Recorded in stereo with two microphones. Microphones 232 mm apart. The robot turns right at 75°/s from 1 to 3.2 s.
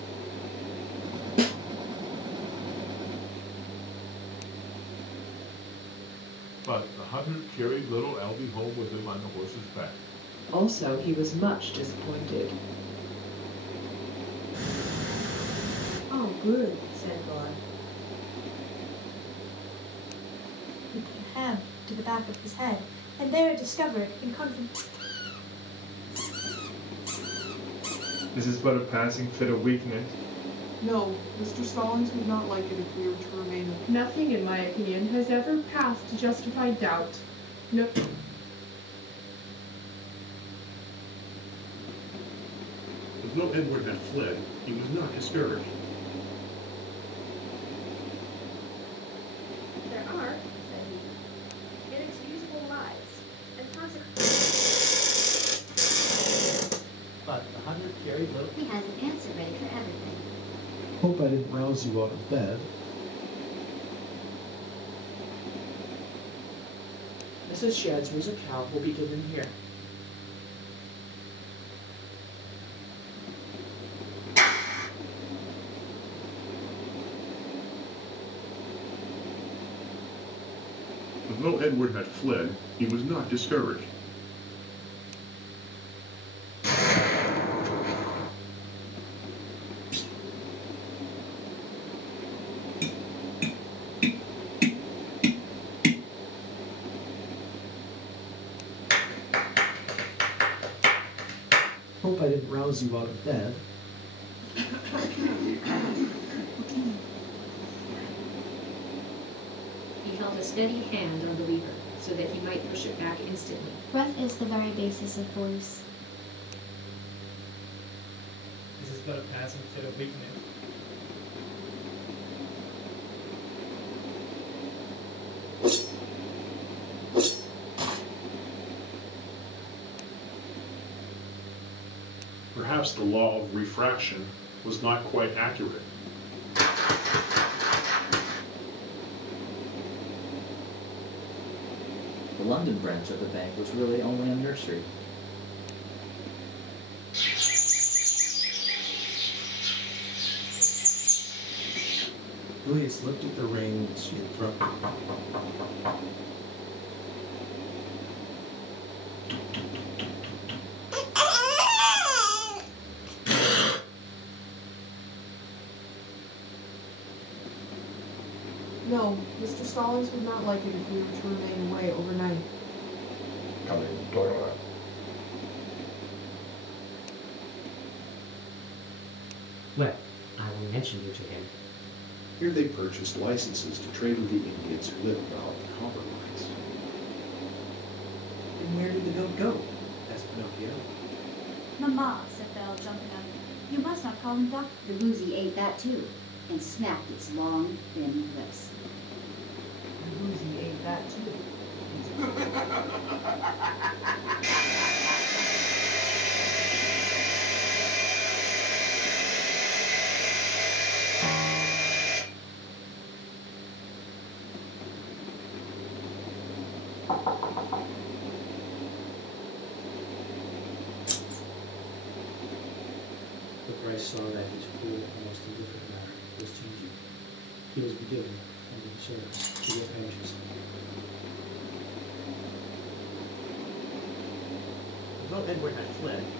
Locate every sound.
1.4 s a snare drum: 35° right (ahead or behind), 0.7 m; by 1.6 s 50° right (ahead or behind), 0.7 m
6.7 s a man speaking: 15° left (ahead or behind), 1.1 m
10.5 s a woman speaking: 25° right (ahead or behind), 1.8 m
14.5 s ticking: 55° right (ahead or behind), 1.0 m
16.1 s a woman speaking: 25° right (ahead or behind), 2 m
20.9 s a woman speaking: 20° right (ahead or behind), 1.4 m
24.7 s a squeak: 20° left (ahead or behind), 0.9 m
28.4 s a man speaking: 15° right (ahead or behind), 1.4 m
30.8 s a woman speaking: 5° left (ahead or behind), 1.3 m
33.9 s a woman speaking: 30° left (ahead or behind), 2.0 m
38.0 s a thud: 70° right (ahead or behind), 1.1 m
43.2 s a man speaking: 45° right (ahead or behind), 1.7 m
49.9 s a woman speaking: 5° left (ahead or behind), 1.6 m
54.2 s crushing: 55° left (ahead or behind), 1.2 m
57.3 s a man speaking: 20° left (ahead or behind), 1.3 m
58.6 s a woman speaking: 10° left (ahead or behind), 1.9 m
61.0 s a man speaking: 20° right (ahead or behind), 1.1 m
67.5 s a woman speaking: 20° left (ahead or behind), 1.7 m
74.4 s a clap: 35° right (ahead or behind), 2 m
81.3 s a man speaking: 5° right (ahead or behind), 1.3 m
86.6 s a whoosh: 45° left (ahead or behind), 0.5 m
89.9 s a clunk: 35° right (ahead or behind), 0.6 m
92.8 s tapping: 40° right (ahead or behind), 0.8 m
98.9 s a clap: 40° left (ahead or behind), 2 m
102.0 s a man speaking: 5° left (ahead or behind), 1.3 m
104.4 s throat clearing: 25° right (ahead or behind), 2.5 m
110.0 s a woman speaking: 45° right (ahead or behind), 1.8 m
113.9 s a woman speaking: 20° left (ahead or behind), 1.2 m
118.8 s a man speaking: 35° right (ahead or behind), 2.5 m
125.6 s a whoosh: 20° right (ahead or behind), 0.7 m
132.6 s a man speaking: 25° right (ahead or behind), 1.8 m
136.6 s a whoosh: 45° right (ahead or behind), 2 m
142.4 s a man speaking: 30° left (ahead or behind), 1.5 m
147.1 s a bird: 50° left (ahead or behind), 1.1 m
152.7 s a man speaking: 20° right (ahead or behind), 1.2 m
154.6 s knocking: 30° right (ahead or behind), 1.9 m
160.9 s a baby crying: 5° right (ahead or behind), 0.6 m
163.3 s breathing: 85° left, 0.6 m
168.8 s a woman speaking: 15° left (ahead or behind), 1.3 m
173.7 s a man speaking: 10° left (ahead or behind), 1.3 m
179.8 s a man speaking: 40° right (ahead or behind), 2.5 m
182.4 s a man speaking: 35° left (ahead or behind), 2 m
188.6 s a man speaking: 40° right (ahead or behind), 1.5 m
191.8 s a woman speaking: 10° left (ahead or behind), 1.4 m
194.8 s a woman speaking: 40° right (ahead or behind), 1.7 m
200.0 s a woman speaking: 15° left (ahead or behind), 1.8 m
202.2 s laughter: 20° right (ahead or behind), 1.4 m
204.4 s a hair dryer: 40° right (ahead or behind), 2.5 m
211.2 s a piano: 15° right (ahead or behind), 1.7 m
217.1 s knocking: 25° left (ahead or behind), 0.9 m
221.1 s scissors: 20° left (ahead or behind), 0.9 m
223.7 s a man speaking: 50° right (ahead or behind), 1.6 m
229.3 s a clink: 25° left (ahead or behind), 1.3 m
235.2 s a man speaking: 15° left (ahead or behind), 1.6 m